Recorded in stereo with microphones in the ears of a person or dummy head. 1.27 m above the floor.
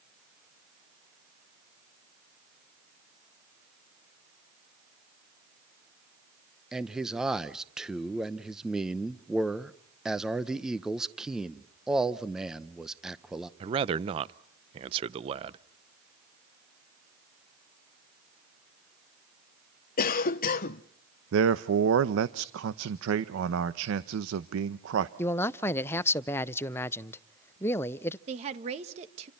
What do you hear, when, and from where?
6.7 s a man speaking: 5° right (ahead or behind), 0.8 m
13.6 s a man speaking: 30° right (ahead or behind), 0.7 m
20.0 s a cough: 45° left (ahead or behind), 0.8 m
21.3 s a man speaking: 85° right, 0.9 m
25.2 s a man speaking: 15° left (ahead or behind), 0.6 m
28.3 s a woman speaking: 40° right (ahead or behind), 1.6 m